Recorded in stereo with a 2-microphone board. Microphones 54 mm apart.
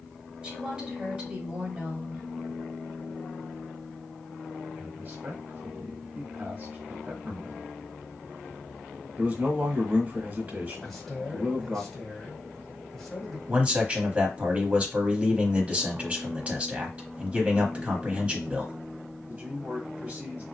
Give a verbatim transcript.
She wanted her to be more known. And respectfully, he passed the peppermint. There was no longer room for hesitation. One section of that party was for relieving the dissenters from the Test Act and giving up the Comprehension Bill. The dream work proceeds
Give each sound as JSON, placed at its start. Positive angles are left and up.
{"t": 0.4, "sound": "a woman speaking", "side_deg": -20, "distance_m": 1.7}
{"t": 4.8, "sound": "a man speaking", "side_deg": -35, "distance_m": 1.5}
{"t": 9.2, "sound": "a man speaking", "side_deg": -35, "distance_m": 1.2}
{"t": 10.8, "sound": "a man speaking", "side_deg": 5, "distance_m": 1.8}
{"t": 13.5, "sound": "a man speaking", "side_deg": -25, "distance_m": 1.2}
{"t": 19.3, "sound": "a man speaking", "side_deg": -30, "distance_m": 1.4}